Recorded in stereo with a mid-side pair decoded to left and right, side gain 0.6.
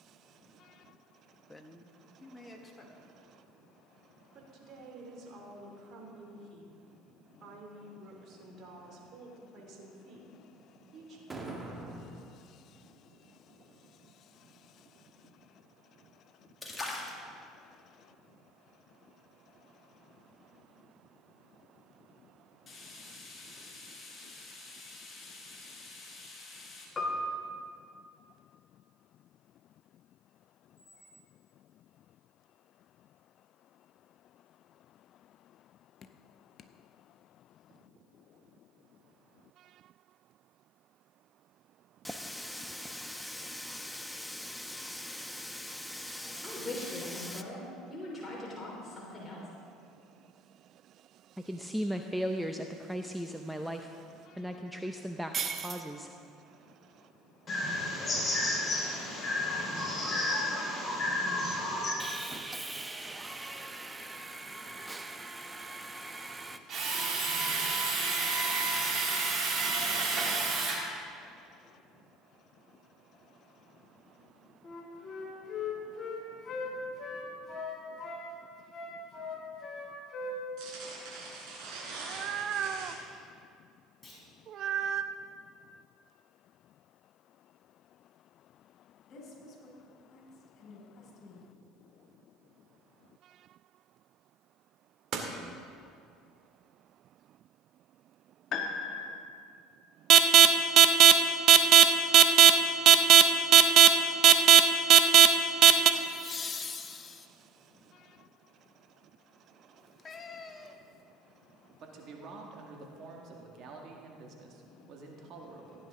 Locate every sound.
1.5 s a man speaking: 15° left, 0.9 m; by 3.1 s 10° left, 2.5 m
4.3 s a woman speaking: 55° right, 3 m
11.3 s an explosion: 20° right, 1.6 m
16.6 s a splash: 15° left, 2 m
22.7 s frying: 30° left, 4 m
27.0 s a piano: 25° left, 1.8 m
30.8 s a squeak: 40° left, 1.3 m
36.0 s dripping: 40° left, 0.7 m
42.0 s a running tap: 5° left, 0.6 m
46.4 s a woman speaking: 15° left, 3 m
51.4 s a woman speaking: 5° right, 0.6 m
55.3 s breaking glass: 40° right, 0.8 m
57.5 s a bird: 20° left, 4.5 m
62.0 s sawing: 15° right, 0.7 m
66.7 s a drill: 40° right, 2.5 m
74.6 s a flute: 35° left, 2.5 m
80.6 s tearing paper: 70° right, 4 m
81.9 s a cat meowing: 55° right, 0.6 m
84.0 s a clunk: 15° left, 4.5 m
89.1 s a woman speaking: 50° left, 5 m
95.1 s a door slam: 55° right, 1.9 m
98.5 s a piano: 45° left, 1.3 m
100.1 s an alarm: 55° right, 0.7 m
106.0 s laughter: 30° left, 1.2 m
109.8 s a cat meowing: 30° left, 1.1 m
111.8 s a man speaking: 55° right, 1.8 m